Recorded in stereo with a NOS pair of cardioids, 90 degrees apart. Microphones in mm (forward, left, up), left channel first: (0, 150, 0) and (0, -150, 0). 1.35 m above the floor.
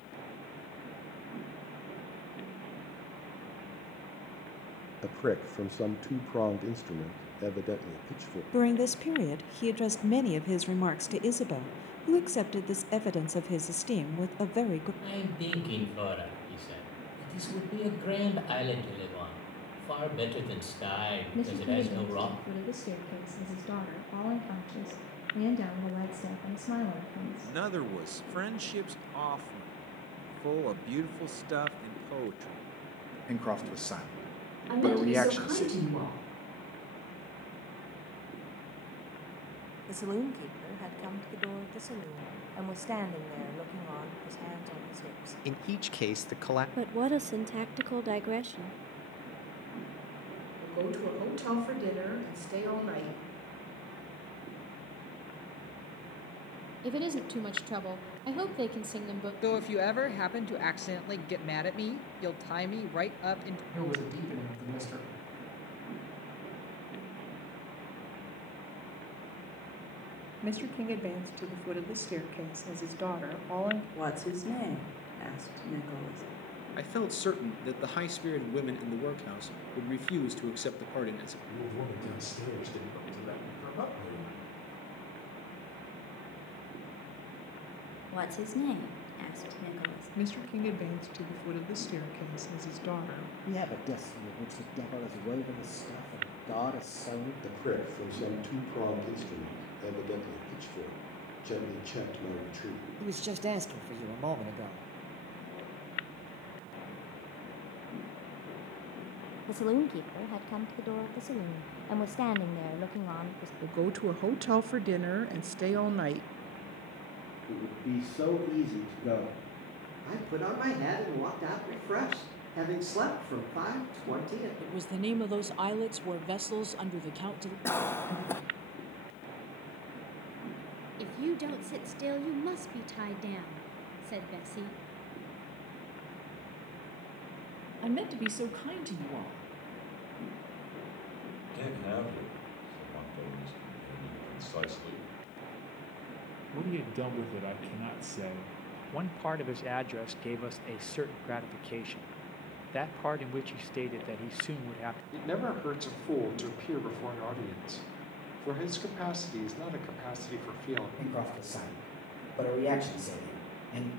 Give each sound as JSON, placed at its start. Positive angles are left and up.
{"t": 5.0, "sound": "a man speaking", "azimuth_deg": 10, "distance_m": 0.9}
{"t": 8.5, "sound": "a woman speaking", "azimuth_deg": 20, "distance_m": 0.8}
{"t": 15.0, "sound": "a man speaking", "azimuth_deg": 20, "distance_m": 7.0}
{"t": 21.3, "sound": "a woman speaking", "azimuth_deg": 45, "distance_m": 2.0}
{"t": 27.4, "sound": "a man speaking", "azimuth_deg": -50, "distance_m": 0.8}
{"t": 33.3, "sound": "a man speaking", "azimuth_deg": 5, "distance_m": 2.5}
{"t": 34.7, "sound": "a woman speaking", "azimuth_deg": -60, "distance_m": 5.0}
{"t": 39.9, "sound": "a woman speaking", "azimuth_deg": -10, "distance_m": 1.7}
{"t": 45.5, "sound": "a man speaking", "azimuth_deg": 60, "distance_m": 0.8}
{"t": 46.8, "sound": "a woman speaking", "azimuth_deg": -25, "distance_m": 0.6}
{"t": 50.6, "sound": "a woman speaking", "azimuth_deg": -55, "distance_m": 5.0}
{"t": 56.8, "sound": "a woman speaking", "azimuth_deg": -15, "distance_m": 1.7}
{"t": 59.4, "sound": "a woman speaking", "azimuth_deg": 35, "distance_m": 0.8}
{"t": 63.7, "sound": "a man speaking", "azimuth_deg": -10, "distance_m": 8.5}
{"t": 70.4, "sound": "a woman speaking", "azimuth_deg": -5, "distance_m": 2.0}
{"t": 74.0, "sound": "a woman speaking", "azimuth_deg": 10, "distance_m": 3.5}
{"t": 76.8, "sound": "a man speaking", "azimuth_deg": 40, "distance_m": 1.6}
{"t": 81.5, "sound": "a man speaking", "azimuth_deg": 60, "distance_m": 4.5}
{"t": 88.1, "sound": "a woman speaking", "azimuth_deg": 70, "distance_m": 2.5}
{"t": 90.2, "sound": "a woman speaking", "azimuth_deg": 65, "distance_m": 1.7}
{"t": 93.5, "sound": "a man speaking", "azimuth_deg": 20, "distance_m": 1.6}
{"t": 97.4, "sound": "a man speaking", "azimuth_deg": 25, "distance_m": 5.0}
{"t": 103.0, "sound": "a man speaking", "azimuth_deg": -20, "distance_m": 1.5}
{"t": 109.5, "sound": "a woman speaking", "azimuth_deg": 65, "distance_m": 0.6}
{"t": 113.6, "sound": "a woman speaking", "azimuth_deg": -45, "distance_m": 0.7}
{"t": 117.5, "sound": "a man speaking", "azimuth_deg": 45, "distance_m": 3.0}
{"t": 120.0, "sound": "a man speaking", "azimuth_deg": -40, "distance_m": 3.0}
{"t": 124.6, "sound": "a woman speaking", "azimuth_deg": -20, "distance_m": 0.6}
{"t": 127.7, "sound": "a cough", "azimuth_deg": 10, "distance_m": 1.1}
{"t": 131.0, "sound": "a woman speaking", "azimuth_deg": -35, "distance_m": 1.0}
{"t": 137.8, "sound": "a woman speaking", "azimuth_deg": -25, "distance_m": 2.5}
{"t": 141.5, "sound": "a man speaking", "azimuth_deg": 65, "distance_m": 7.5}
{"t": 146.5, "sound": "a man speaking", "azimuth_deg": -25, "distance_m": 1.6}
{"t": 148.9, "sound": "a man speaking", "azimuth_deg": 5, "distance_m": 0.9}
{"t": 155.1, "sound": "a man speaking", "azimuth_deg": 5, "distance_m": 4.0}
{"t": 161.0, "sound": "a man speaking", "azimuth_deg": 20, "distance_m": 5.5}